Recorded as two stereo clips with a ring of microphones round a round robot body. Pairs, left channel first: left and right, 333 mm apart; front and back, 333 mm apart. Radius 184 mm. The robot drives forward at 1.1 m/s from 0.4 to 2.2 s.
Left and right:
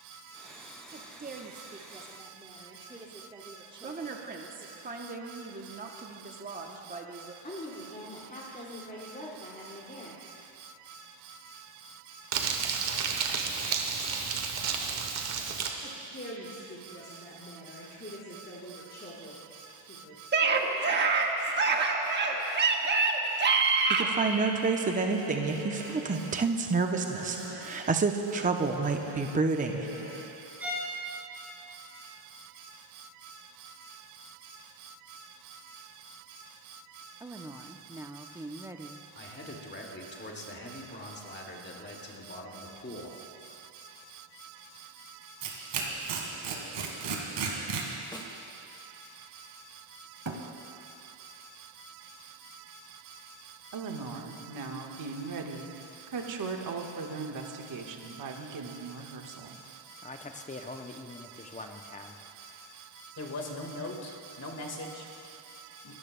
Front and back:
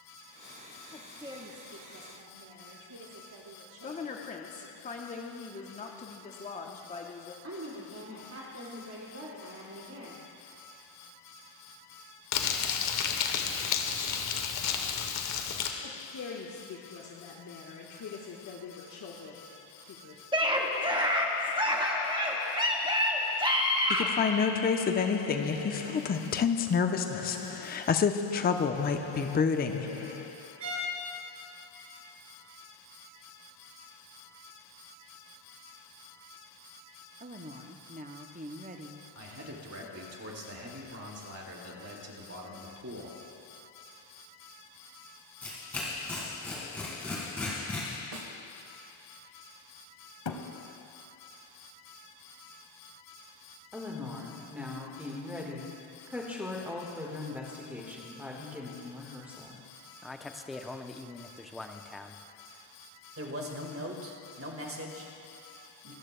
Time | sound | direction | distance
0.9 | a woman speaking | 50° right | 0.9 m
3.8 | a woman speaking | 50° right | 0.8 m
7.4 | a woman speaking | 150° left | 1.9 m
12.3 | crumpling | 45° right | 1.0 m
15.8 | a woman speaking | 30° left | 1.4 m
20.3 | a scream | 115° right | 1.3 m
23.9 | a woman speaking | 40° right | 0.7 m
30.6 | a violin | 175° right | 4 m
37.2 | a woman speaking | 160° right | 0.7 m
39.1 | a man speaking | 145° left | 1.9 m
45.4 | tearing paper | 85° right | 1.9 m
48.1 | a snare drum | 170° left | 1.4 m
50.2 | a thud | 40° right | 1.0 m
53.7 | a woman speaking | 95° right | 1.4 m
60.0 | a man speaking | 90° left | 0.6 m
63.2 | a man speaking | 130° left | 1.8 m